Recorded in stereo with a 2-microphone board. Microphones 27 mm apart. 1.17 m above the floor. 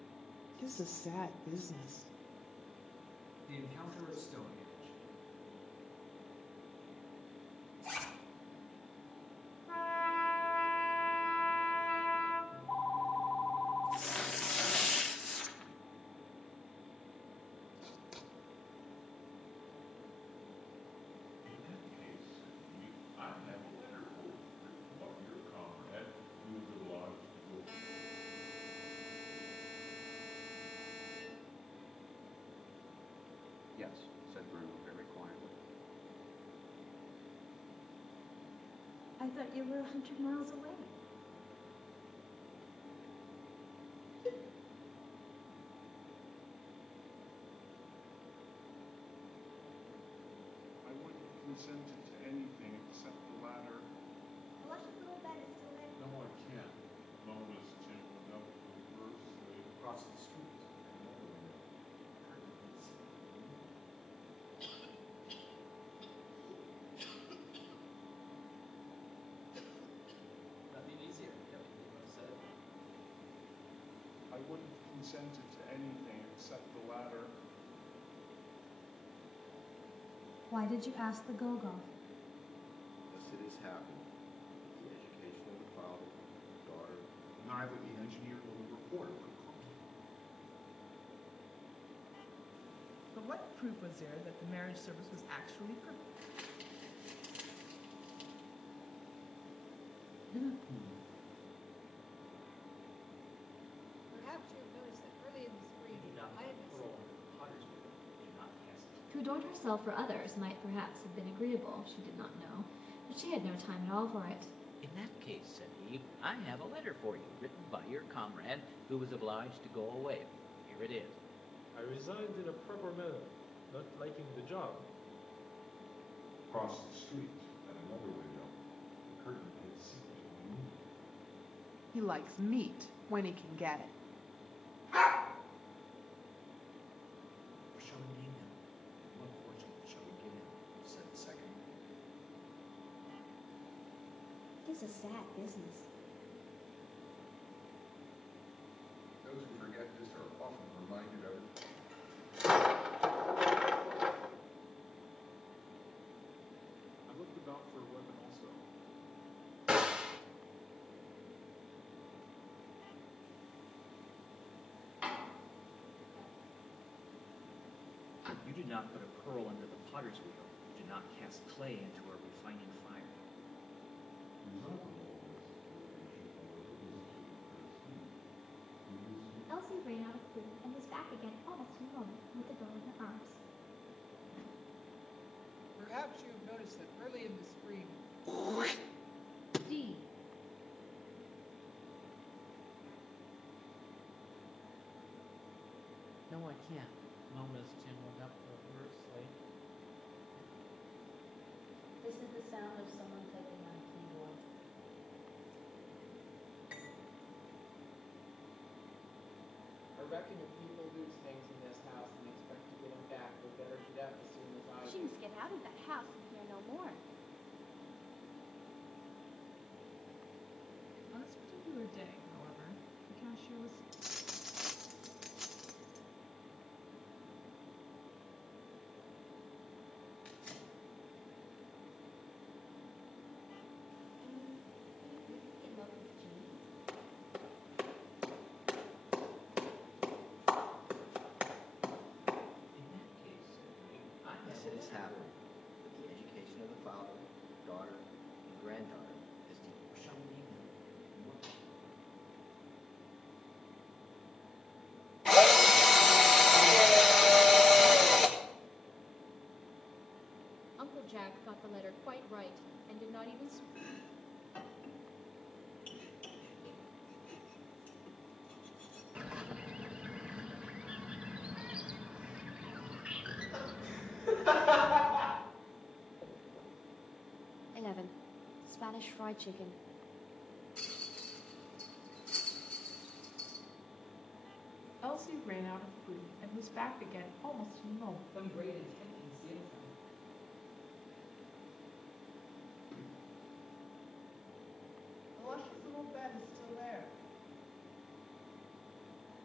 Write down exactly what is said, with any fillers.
This is a sad business. The encounter of Stonehenge. Yes, said Bruno very quietly. I thought you were a hundred miles away. I wouldn't have consented to anything except the latter. Flush the little bed is still there? No, I can't. Mona's tangled up perversely across the street. I wouldn't have consented to anything except the latter. Why did you ask the Gogoth? The city's happy. The education of the father, the daughter. Neither the engineer nor the reporter could comprehend. But what proof was there that the marriage service was actually perfect? Perhaps you have noticed that early in the spring, I had been told Potter's Wheel did not cast. To adorn herself for others might perhaps have been agreeable, she did not know, but she had no time at all for it. In that case, said he, I have a letter for you, written by your comrade, who was obliged to go away. Here it is. I resigned in a proper manner, not liking the job. Across the street, at another window, the curtain had secretly moved. He likes meat when he can get it. What shall we name him? What fortune shall we give him? Said the second. This is sad business. Those who forget this are often reminded of it. I looked about for a weapon also. You did not put a pearl into the potter's wheel. You did not cast clay into a refining fire. Elsie ran out of food and was back again almost in a moment with the doll in her arms. Perhaps you have noticed that early in the spring... D. No, I can't. Mona's chin went up perversely. This is the sound of someone typing on a keyboard. I reckon if people lose things in this house and expect to get them back, we'll get her to death as soon as I do. She must get out of that house and hear no more. On this particular day, however, the cashier was... Happen, but the education of the father, daughter, and granddaughter is deep. What shall we name him? What? Uncle Jack got the letter quite right and did not even speak. Eleven. Spanish fried chicken. Elsie ran out of food and was back again almost in a moment. Some great and tempting seals them. The luscious little bed is still there.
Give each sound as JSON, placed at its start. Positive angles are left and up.
{"t": 0.6, "sound": "a woman speaking", "side_deg": 65, "distance_m": 0.6}
{"t": 3.5, "sound": "a man speaking", "side_deg": -45, "distance_m": 6.0}
{"t": 7.8, "sound": "a zipper", "side_deg": 25, "distance_m": 6.5}
{"t": 9.7, "sound": "a trumpet", "side_deg": 55, "distance_m": 1.3}
{"t": 12.5, "sound": "a phone ringing", "side_deg": 30, "distance_m": 0.7}
{"t": 13.9, "sound": "tearing paper", "side_deg": 30, "distance_m": 1.2}
{"t": 17.8, "sound": "writing", "side_deg": -10, "distance_m": 0.9}
{"t": 21.4, "sound": "a man speaking", "side_deg": -30, "distance_m": 6.5}
{"t": 27.7, "sound": "a buzzer", "side_deg": -40, "distance_m": 7.0}
{"t": 33.8, "sound": "a man speaking", "side_deg": -40, "distance_m": 1.2}
{"t": 39.2, "sound": "a woman speaking", "side_deg": 10, "distance_m": 2.0}
{"t": 44.2, "sound": "a cowbell", "side_deg": 35, "distance_m": 1.6}
{"t": 50.9, "sound": "a man speaking", "side_deg": -70, "distance_m": 1.7}
{"t": 54.6, "sound": "a woman speaking", "side_deg": -35, "distance_m": 2.5}
{"t": 56.0, "sound": "a man speaking", "side_deg": 5, "distance_m": 6.0}
{"t": 59.8, "sound": "a man speaking", "side_deg": 40, "distance_m": 6.5}
{"t": 64.6, "sound": "a cough", "side_deg": 35, "distance_m": 3.0}
{"t": 70.7, "sound": "a man speaking", "side_deg": -20, "distance_m": 4.0}
{"t": 74.3, "sound": "a man speaking", "side_deg": -5, "distance_m": 4.0}
{"t": 80.5, "sound": "a woman speaking", "side_deg": 15, "distance_m": 1.3}
{"t": 83.1, "sound": "a man speaking", "side_deg": 80, "distance_m": 1.1}
{"t": 87.4, "sound": "a man speaking", "side_deg": -25, "distance_m": 3.0}
{"t": 89.6, "sound": "a pop", "side_deg": -45, "distance_m": 7.0}
{"t": 93.2, "sound": "a woman speaking", "side_deg": 10, "distance_m": 1.2}
{"t": 96.2, "sound": "crumpling", "side_deg": -60, "distance_m": 2.0}
{"t": 100.3, "sound": "breathing", "side_deg": 25, "distance_m": 1.6}
{"t": 104.1, "sound": "a woman speaking", "side_deg": 20, "distance_m": 1.1}
{"t": 105.9, "sound": "a man speaking", "side_deg": -20, "distance_m": 4.5}
{"t": 109.1, "sound": "a woman speaking", "side_deg": -70, "distance_m": 1.5}
{"t": 114.8, "sound": "a man speaking", "side_deg": -20, "distance_m": 0.7}
{"t": 121.8, "sound": "a man speaking", "side_deg": 55, "distance_m": 1.0}
{"t": 126.5, "sound": "a man speaking", "side_deg": 45, "distance_m": 3.0}
{"t": 131.9, "sound": "a woman speaking", "side_deg": -60, "distance_m": 0.5}
{"t": 134.9, "sound": "a dog barking", "side_deg": -15, "distance_m": 4.0}
{"t": 137.7, "sound": "a man speaking", "side_deg": 15, "distance_m": 4.0}
{"t": 144.7, "sound": "a woman speaking", "side_deg": 70, "distance_m": 0.9}
{"t": 149.2, "sound": "a man speaking", "side_deg": 40, "distance_m": 6.5}
{"t": 151.6, "sound": "a dropped coin", "side_deg": -30, "distance_m": 1.0}
{"t": 157.1, "sound": "a man speaking", "side_deg": -20, "distance_m": 2.0}
{"t": 159.7, "sound": "a gunshot", "side_deg": -35, "distance_m": 0.9}
{"t": 165.0, "sound": "a door slam", "side_deg": -55, "distance_m": 1.5}
{"t": 168.4, "sound": "a man speaking", "side_deg": 10, "distance_m": 1.6}
{"t": 174.4, "sound": "a man speaking", "side_deg": -35, "distance_m": 6.5}
{"t": 179.5, "sound": "a woman speaking", "side_deg": 5, "distance_m": 1.2}
{"t": 184.2, "sound": "a whoosh", "side_deg": 45, "distance_m": 1.5}
{"t": 185.8, "sound": "a woman speaking", "side_deg": -5, "distance_m": 1.0}
{"t": 188.3, "sound": "throat clearing", "side_deg": 5, "distance_m": 0.7}
{"t": 189.7, "sound": "a woman speaking", "side_deg": 35, "distance_m": 0.5}
{"t": 196.3, "sound": "a man speaking", "side_deg": -15, "distance_m": 0.6}
{"t": 200.3, "sound": "typing on a keyboard", "side_deg": -50, "distance_m": 2.5}
{"t": 206.7, "sound": "cutlery clinking", "side_deg": -55, "distance_m": 2.0}
{"t": 210.0, "sound": "a woman speaking", "side_deg": 55, "distance_m": 4.5}
{"t": 214.8, "sound": "a woman speaking", "side_deg": -50, "distance_m": 0.6}
{"t": 221.1, "sound": "a woman speaking", "side_deg": 15, "distance_m": 1.3}
{"t": 223.9, "sound": "a dropped coin", "side_deg": -15, "distance_m": 0.6}
{"t": 230.2, "sound": "tearing paper", "side_deg": 45, "distance_m": 4.5}
{"t": 234.2, "sound": "a woman speaking", "side_deg": -45, "distance_m": 5.0}
{"t": 236.9, "sound": "a clap", "side_deg": -65, "distance_m": 1.4}
{"t": 242.8, "sound": "a man speaking", "side_deg": 40, "distance_m": 5.0}
{"t": 244.4, "sound": "a man speaking", "side_deg": -10, "distance_m": 1.8}
{"t": 249.9, "sound": "a man speaking", "side_deg": 15, "distance_m": 6.0}
{"t": 251.4, "sound": "a snare drum", "side_deg": -5, "distance_m": 6.5}
{"t": 255.2, "sound": "a drill", "side_deg": 5, "distance_m": 1.3}
{"t": 260.8, "sound": "a woman speaking", "side_deg": -5, "distance_m": 0.8}
{"t": 263.8, "sound": "chopping", "side_deg": 75, "distance_m": 1.8}
{"t": 269.1, "sound": "a bird", "side_deg": -40, "distance_m": 0.5}
{"t": 273.2, "sound": "laughter", "side_deg": -20, "distance_m": 5.5}
{"t": 276.2, "sound": "a dropped coin", "side_deg": 40, "distance_m": 2.5}
{"t": 277.8, "sound": "a woman speaking", "side_deg": 75, "distance_m": 0.6}
{"t": 280.8, "sound": "a rattle", "side_deg": 60, "distance_m": 3.0}
{"t": 285.0, "sound": "a woman speaking", "side_deg": 80, "distance_m": 1.7}
{"t": 288.3, "sound": "a man speaking", "side_deg": 25, "distance_m": 5.0}
{"t": 292.9, "sound": "an explosion", "side_deg": 40, "distance_m": 3.0}
{"t": 295.4, "sound": "a woman speaking", "side_deg": 40, "distance_m": 7.5}